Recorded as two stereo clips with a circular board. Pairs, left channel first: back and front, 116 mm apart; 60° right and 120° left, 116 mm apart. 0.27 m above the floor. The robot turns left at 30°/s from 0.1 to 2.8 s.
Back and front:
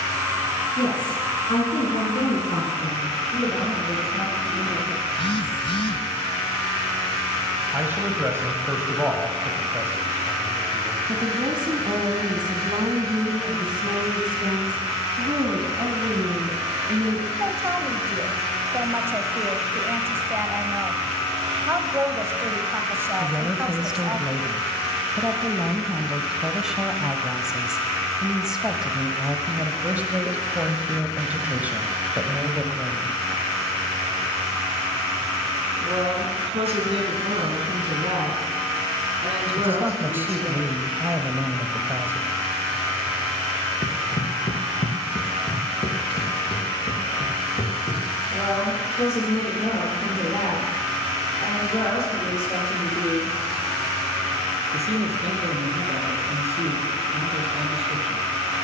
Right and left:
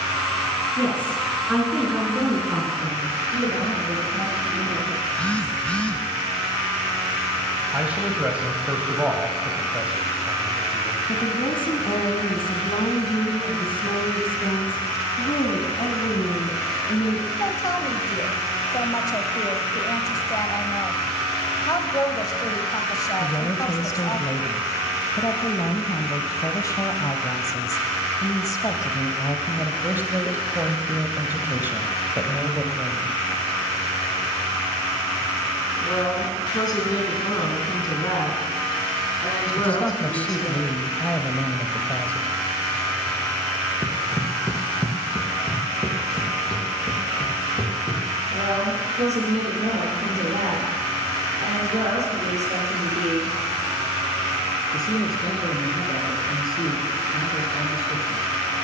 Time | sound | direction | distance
0.8 | a woman speaking | 130° right | 3.5 m
3.3 | a woman speaking | 115° left | 6 m
5.0 | a phone buzzing | 140° right | 0.8 m
7.7 | a man speaking | 55° left | 1.3 m
11.1 | a woman speaking | 35° right | 1.8 m
17.4 | a woman speaking | 50° right | 1.1 m
23.2 | a woman speaking | 80° right | 1.0 m
29.5 | a woman speaking | 65° left | 1.0 m
35.8 | a woman speaking | 10° right | 3 m
39.6 | a man speaking | 10° right | 0.9 m
43.8 | running footsteps | 175° left | 1.3 m
48.3 | a woman speaking | 115° left | 6 m
54.7 | a man speaking | 5° right | 3 m